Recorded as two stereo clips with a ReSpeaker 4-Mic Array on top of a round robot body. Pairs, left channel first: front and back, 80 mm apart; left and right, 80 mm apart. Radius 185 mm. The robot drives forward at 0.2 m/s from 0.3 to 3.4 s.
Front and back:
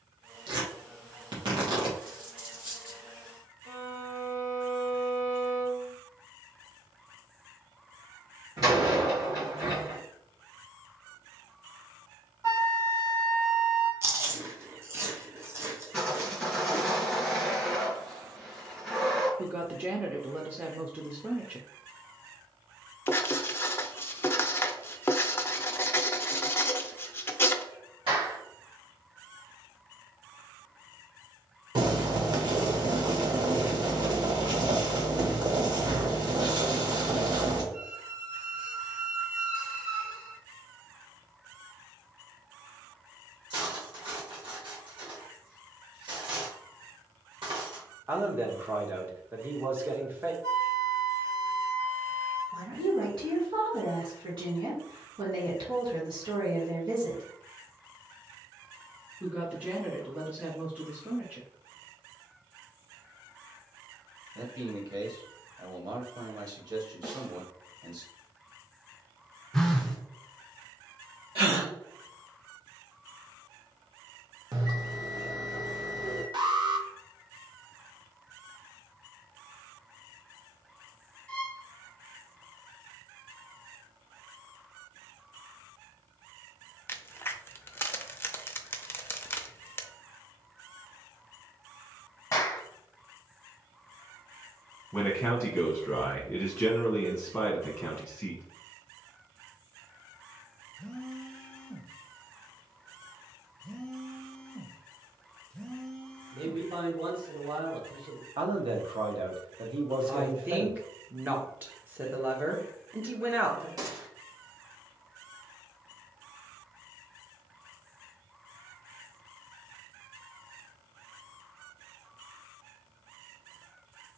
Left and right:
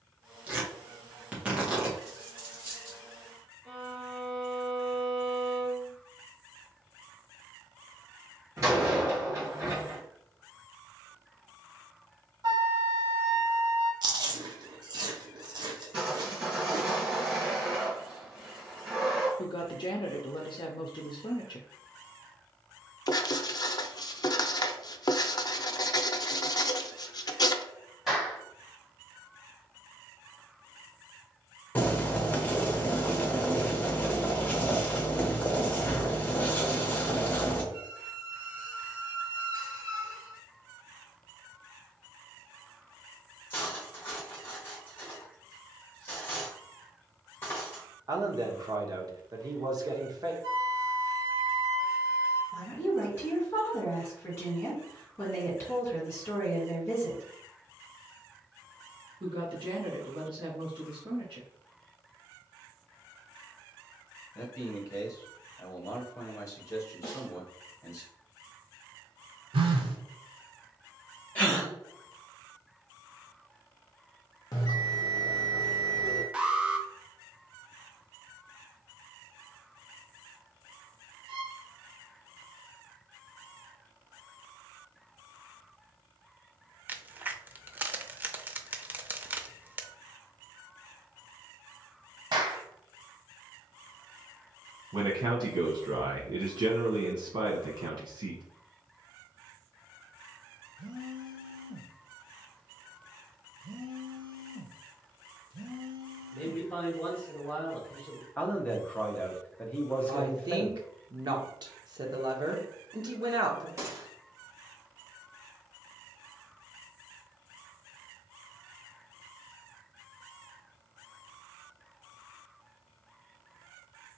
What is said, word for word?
Who got the janitor to let us have most of this furniture? Alan then cried out that he was getting faint. Why don't you write to your father? Asked Virginia, when they had told her the story of their visit. Who got the janitor to let us have most of this furniture? That being the case, I will modify my suggestion somewhat and... When a county goes dry, it is generally in spite of the county seat. Maybe find once in a while a patient. Alan then cried out that he was getting I think faint. Not, said the lover, and he went out.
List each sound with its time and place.
0.5 s tearing paper: 160° right, 1.3 m; by 1.9 s 165° right, 1.5 m
2.0 s a dropped coin: 160° right, 1.6 m
3.6 s a violin: 170° right, 1.5 m
8.6 s a door slam: 140° right, 2 m
12.4 s a flute: 130° right, 1.3 m
14.0 s chewing: 120° right, 0.8 m
15.9 s sawing: 100° right, 1.9 m
19.4 s a woman speaking: 110° left, 0.6 m
23.1 s writing: 60° left, 0.5 m
28.1 s a clap: 175° right, 1.9 m
31.8 s boiling: 155° left, 1.2 m
37.7 s a squeak: 165° left, 1.4 m
43.5 s cutlery clinking: 155° left, 1.2 m
48.1 s a man speaking: 120° right, 1.2 m
50.4 s a flute: 130° right, 2 m
52.5 s a woman speaking: 150° left, 2 m
59.2 s a woman speaking: 110° right, 1.8 m
64.3 s a man speaking: 145° left, 1.1 m
67.0 s a snare drum: 100° left, 0.7 m
69.5 s a phone buzzing: 85° right, 0.6 m
71.3 s a gasp: 160° left, 1.7 m
74.5 s a bell: 135° left, 0.5 m
76.3 s an alarm: 165° right, 0.8 m
81.3 s a violin: 75° right, 0.5 m
86.9 s a crack: 40° right, 0.7 m
92.3 s a clap: 60° right, 0.7 m
94.9 s a man speaking: 75° right, 1.1 m
100.8 s a phone buzzing: 80° right, 0.8 m
106.3 s a man speaking: 165° left, 1.0 m
108.4 s a man speaking: 165° left, 0.6 m
110.1 s a woman speaking: 115° right, 1.1 m
113.8 s a gunshot: 145° right, 1.4 m